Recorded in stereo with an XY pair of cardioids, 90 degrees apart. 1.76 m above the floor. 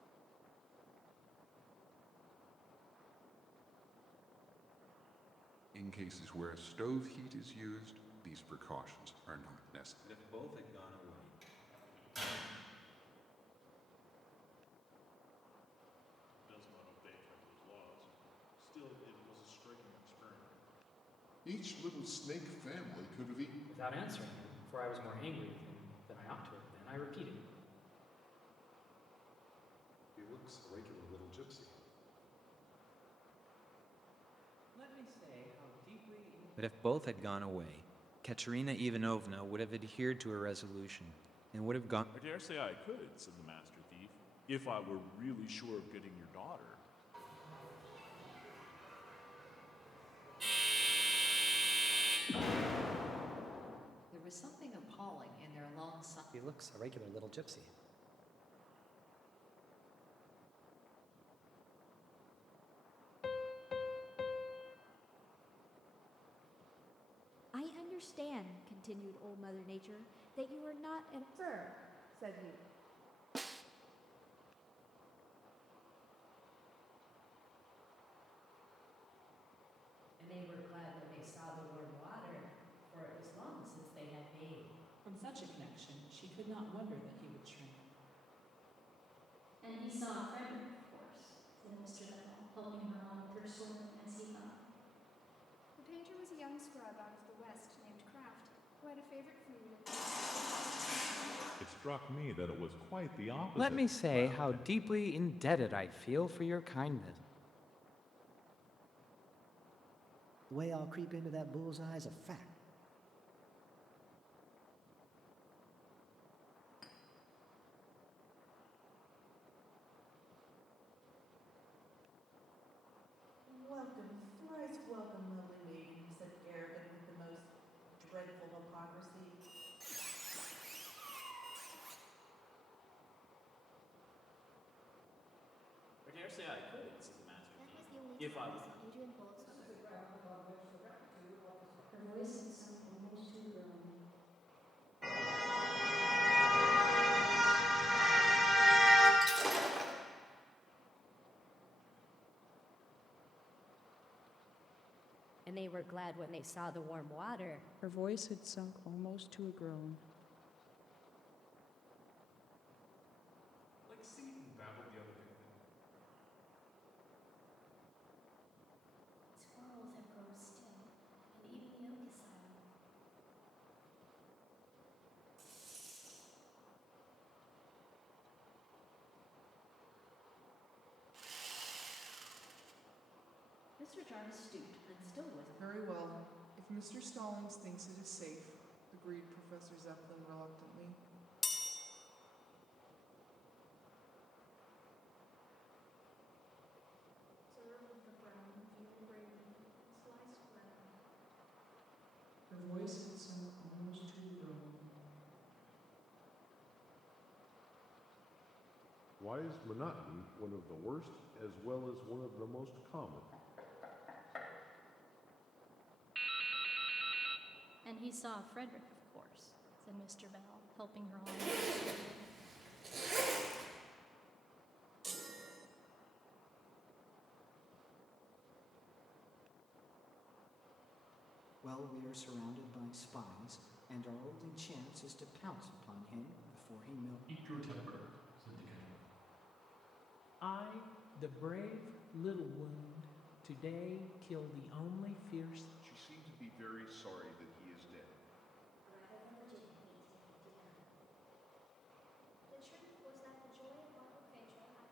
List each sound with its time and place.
5.7 s a man speaking: 30° right, 1.3 m
10.0 s a man speaking: 25° left, 4 m
11.4 s a microwave: 20° right, 8 m
16.3 s a man speaking: 55° left, 3.5 m
21.4 s a man speaking: 20° left, 3 m
23.7 s a man speaking: 35° left, 5 m
30.2 s a man speaking: 30° left, 4.5 m
34.8 s a man speaking: 45° right, 3 m
36.6 s a man speaking: 30° right, 0.5 m
42.1 s a man speaking: 55° left, 1.0 m
47.1 s a bell: 30° right, 4.5 m
52.3 s an explosion: 25° left, 8 m
54.1 s a woman speaking: 5° left, 3.5 m
56.3 s a man speaking: 50° right, 1.0 m
63.2 s a piano: 40° left, 0.8 m
67.5 s a woman speaking: straight ahead, 0.7 m
71.3 s a woman speaking: 55° right, 1.4 m
73.3 s a snare drum: 30° right, 0.6 m
80.2 s a woman speaking: 10° right, 9.5 m
85.0 s a woman speaking: 65° right, 4 m
89.6 s a woman speaking: 35° right, 5.5 m
95.8 s a woman speaking: 35° left, 4 m
99.9 s a baby crying: 25° left, 8 m
101.6 s a man speaking: 10° left, 1.0 m
103.6 s a man speaking: 25° left, 0.6 m
110.5 s a man speaking: 40° right, 1.0 m
116.8 s a clink: 25° left, 3 m
123.5 s a woman speaking: 70° right, 8.5 m
129.4 s a squeak: 30° right, 2.5 m
131.0 s a cat meowing: 50° right, 6 m
136.1 s a man speaking: 10° left, 4 m
137.6 s a woman speaking: 40° right, 3 m
139.4 s a man speaking: 10° left, 7.5 m
141.9 s a woman speaking: 45° right, 7.5 m
145.0 s a car horn: 15° right, 4.5 m
149.2 s breaking glass: 20° right, 3.5 m
155.5 s a woman speaking: 5° left, 0.8 m
157.8 s a woman speaking: 70° left, 0.5 m
163.8 s a man speaking: 35° left, 6.5 m
169.4 s a woman speaking: 20° right, 8 m
175.4 s a rattle: 50° right, 7 m
181.1 s sawing: 55° right, 1.5 m
183.8 s a woman speaking: 15° left, 4 m
185.6 s a woman speaking: 65° right, 2.5 m
191.4 s a chime: 20° left, 2.0 m
197.5 s a woman speaking: 25° right, 7.5 m
202.5 s a woman speaking: 65° right, 7.5 m
209.2 s a man speaking: 10° left, 1.2 m
213.3 s knocking: 20° left, 4.5 m
216.2 s dripping: 20° right, 0.8 m
217.8 s a woman speaking: 20° right, 1.2 m
221.3 s a zipper: 50° right, 3 m
225.0 s a chime: 35° right, 1.4 m
231.6 s a man speaking: 20° left, 2.5 m
237.3 s a man speaking: 60° right, 9 m
240.4 s a woman speaking: 65° left, 1.3 m
245.8 s a man speaking: 10° right, 3 m
248.8 s a woman speaking: 55° right, 5.5 m
252.5 s a woman speaking: 5° right, 9 m